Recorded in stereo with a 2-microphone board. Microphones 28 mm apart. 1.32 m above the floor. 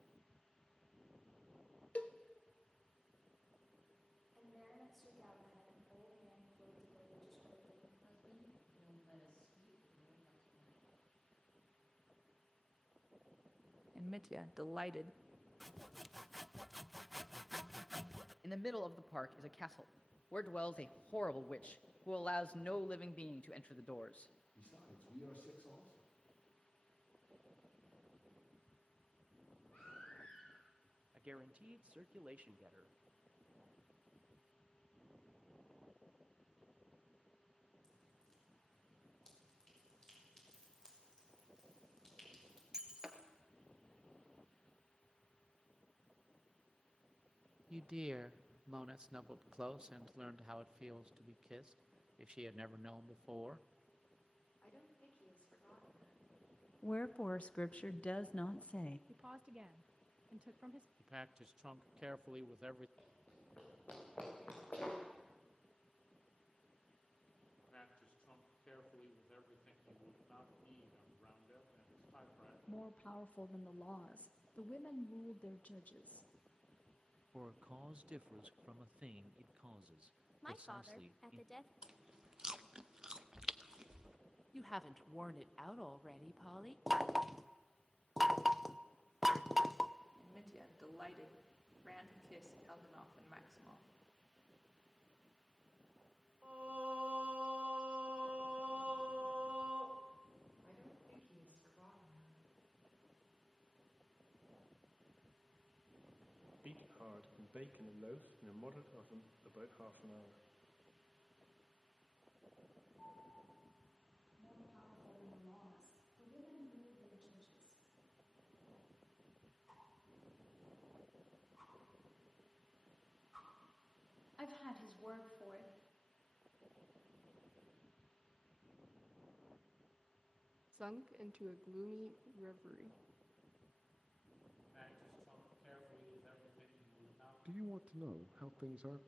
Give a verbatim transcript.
And there next to Galvin, an old man floated away just quickly. Husband, don't let us speak. And Mitya, delighted. In the middle of the park is a castle, where dwells a horrible witch, who allows no living being to enter the doors. Besides, we are six also. A guaranteed circulation getter. You dear. Mona snuggled close and learned how it feels to be kissed, if she had never known before. I don't think he has forgotten that. Wherefore Scripture does not say. He paused again and took from his... He packed his trunk carefully with everything. Packed his trunk carefully with everything he would not need on Roundup and his typewriter. More powerful than the laws, the women ruled their judges. For a cause differs from a thing it causes. My father, at the death... You haven't worn it out already, Polly? And Mitya, delighted, ran to kiss Elganov and Maximov. Oh! I don't think he was crying. Beat hard and bake in a loaf in a moderate oven about half an hour. More powerful than the laws, the women ruled their judges. I've had his word for it. Sunk into a gloomy reverie. Do you want to know how things are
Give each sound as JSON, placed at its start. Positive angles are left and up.
{"t": 1.9, "sound": "a cowbell", "side_deg": 70, "distance_m": 1.2}
{"t": 4.3, "sound": "a woman speaking", "side_deg": 15, "distance_m": 7.0}
{"t": 8.0, "sound": "a woman speaking", "side_deg": 40, "distance_m": 9.0}
{"t": 13.9, "sound": "a woman speaking", "side_deg": -20, "distance_m": 0.7}
{"t": 15.6, "sound": "sawing", "side_deg": 0, "distance_m": 0.6}
{"t": 18.4, "sound": "a man speaking", "side_deg": 60, "distance_m": 0.7}
{"t": 24.6, "sound": "a man speaking", "side_deg": 75, "distance_m": 4.5}
{"t": 29.7, "sound": "a baby crying", "side_deg": 75, "distance_m": 8.5}
{"t": 31.1, "sound": "a woman speaking", "side_deg": -50, "distance_m": 0.9}
{"t": 37.8, "sound": "dripping", "side_deg": 35, "distance_m": 6.5}
{"t": 42.7, "sound": "breaking glass", "side_deg": -35, "distance_m": 1.9}
{"t": 47.7, "sound": "a man speaking", "side_deg": -30, "distance_m": 0.8}
{"t": 54.6, "sound": "a woman speaking", "side_deg": 60, "distance_m": 4.5}
{"t": 56.8, "sound": "a woman speaking", "side_deg": 55, "distance_m": 0.7}
{"t": 59.1, "sound": "a woman speaking", "side_deg": -40, "distance_m": 0.5}
{"t": 61.0, "sound": "a man speaking", "side_deg": -30, "distance_m": 0.6}
{"t": 63.0, "sound": "running footsteps", "side_deg": 75, "distance_m": 7.5}
{"t": 67.6, "sound": "a man speaking", "side_deg": 45, "distance_m": 3.0}
{"t": 72.7, "sound": "a woman speaking", "side_deg": 75, "distance_m": 1.3}
{"t": 77.3, "sound": "a man speaking", "side_deg": -50, "distance_m": 0.6}
{"t": 80.4, "sound": "a woman speaking", "side_deg": 10, "distance_m": 0.6}
{"t": 81.8, "sound": "chewing", "side_deg": -30, "distance_m": 0.6}
{"t": 84.5, "sound": "a woman speaking", "side_deg": 5, "distance_m": 0.9}
{"t": 86.9, "sound": "knocking", "side_deg": -5, "distance_m": 0.6}
{"t": 90.2, "sound": "a woman speaking", "side_deg": -15, "distance_m": 2.5}
{"t": 96.4, "sound": "singing", "side_deg": -70, "distance_m": 3.0}
{"t": 100.6, "sound": "a woman speaking", "side_deg": 80, "distance_m": 6.0}
{"t": 106.6, "sound": "a man speaking", "side_deg": -80, "distance_m": 1.8}
{"t": 113.0, "sound": "an alarm", "side_deg": 50, "distance_m": 9.5}
{"t": 114.4, "sound": "a woman speaking", "side_deg": 45, "distance_m": 8.5}
{"t": 119.7, "sound": "a whoosh", "side_deg": 15, "distance_m": 5.5}
{"t": 124.4, "sound": "a woman speaking", "side_deg": 45, "distance_m": 3.0}
{"t": 130.7, "sound": "a woman speaking", "side_deg": -40, "distance_m": 0.8}
{"t": 134.6, "sound": "a man speaking", "side_deg": 20, "distance_m": 9.5}
{"t": 137.4, "sound": "a man speaking", "side_deg": -45, "distance_m": 0.6}